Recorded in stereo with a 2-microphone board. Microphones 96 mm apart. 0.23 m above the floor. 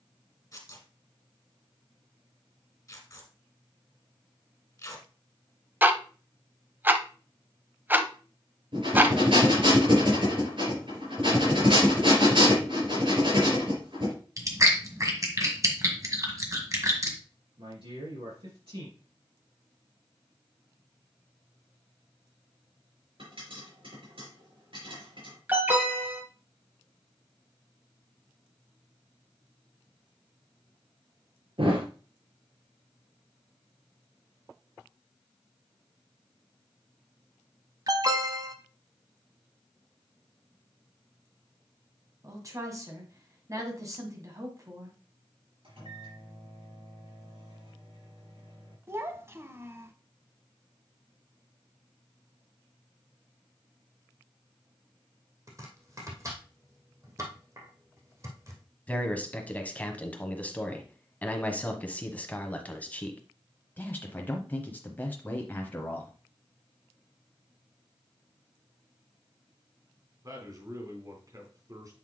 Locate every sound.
0.5 s tearing paper: 35° left (ahead or behind), 2.5 m
5.8 s ticking: 20° right (ahead or behind), 0.6 m
8.7 s breathing: 65° right (ahead or behind), 4.5 m
14.4 s chewing: 35° right (ahead or behind), 1.5 m
17.6 s a man speaking: 70° right (ahead or behind), 3.5 m
23.2 s a pop: 70° right (ahead or behind), 4.5 m
25.5 s an alarm: 20° right (ahead or behind), 1.5 m
31.6 s a thud: 65° right (ahead or behind), 1.5 m
37.9 s an alarm: 40° right (ahead or behind), 0.9 m
42.2 s a woman speaking: 35° right (ahead or behind), 1.9 m
45.6 s a microwave: 75° right (ahead or behind), 4 m
48.9 s a child speaking: 25° right (ahead or behind), 0.7 m
55.5 s chopping: 35° right (ahead or behind), 2 m
58.9 s a man speaking: 15° left (ahead or behind), 1.2 m
63.8 s a man speaking: 20° left (ahead or behind), 0.9 m
70.2 s a man speaking: 40° right (ahead or behind), 2.5 m